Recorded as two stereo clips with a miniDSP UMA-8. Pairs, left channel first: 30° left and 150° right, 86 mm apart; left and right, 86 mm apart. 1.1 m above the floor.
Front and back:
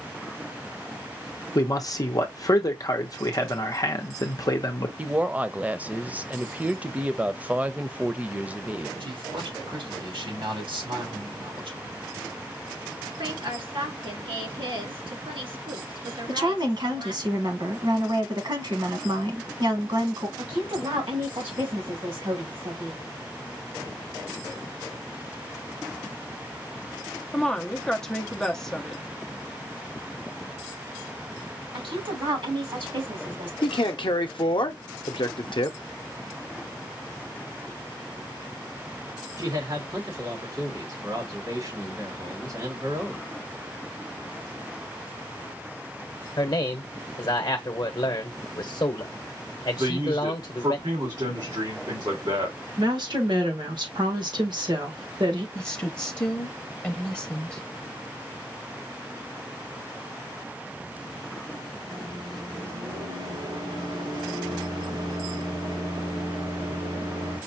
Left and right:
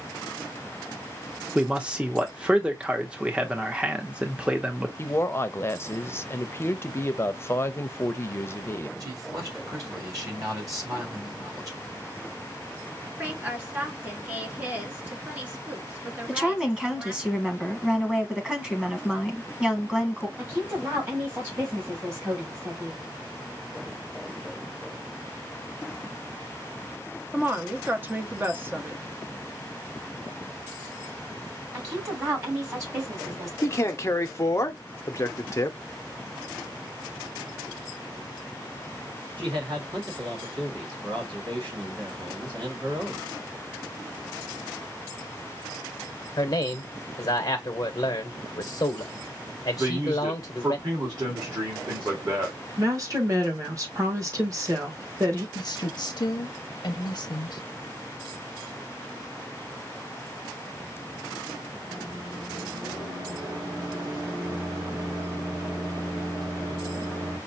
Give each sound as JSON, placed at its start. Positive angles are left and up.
{"t": 1.6, "sound": "a man speaking", "azimuth_deg": -10, "distance_m": 0.7}
{"t": 5.0, "sound": "a woman speaking", "azimuth_deg": 145, "distance_m": 0.5}
{"t": 9.0, "sound": "a man speaking", "azimuth_deg": -140, "distance_m": 2.5}
{"t": 13.2, "sound": "a woman speaking", "azimuth_deg": -155, "distance_m": 2.5}
{"t": 16.3, "sound": "a woman speaking", "azimuth_deg": -170, "distance_m": 1.1}
{"t": 20.4, "sound": "a woman speaking", "azimuth_deg": -150, "distance_m": 1.7}
{"t": 27.3, "sound": "a woman speaking", "azimuth_deg": -45, "distance_m": 0.7}
{"t": 31.7, "sound": "a woman speaking", "azimuth_deg": -140, "distance_m": 3.0}
{"t": 33.6, "sound": "a man speaking", "azimuth_deg": 35, "distance_m": 0.6}
{"t": 39.4, "sound": "a man speaking", "azimuth_deg": -105, "distance_m": 2.0}
{"t": 46.4, "sound": "a man speaking", "azimuth_deg": 55, "distance_m": 0.8}
{"t": 49.8, "sound": "a man speaking", "azimuth_deg": -130, "distance_m": 2.0}
{"t": 52.8, "sound": "a woman speaking", "azimuth_deg": -135, "distance_m": 1.3}
{"t": 55.5, "sound": "a woman speaking", "azimuth_deg": 90, "distance_m": 0.6}
{"t": 61.9, "sound": "a microwave", "azimuth_deg": -145, "distance_m": 3.5}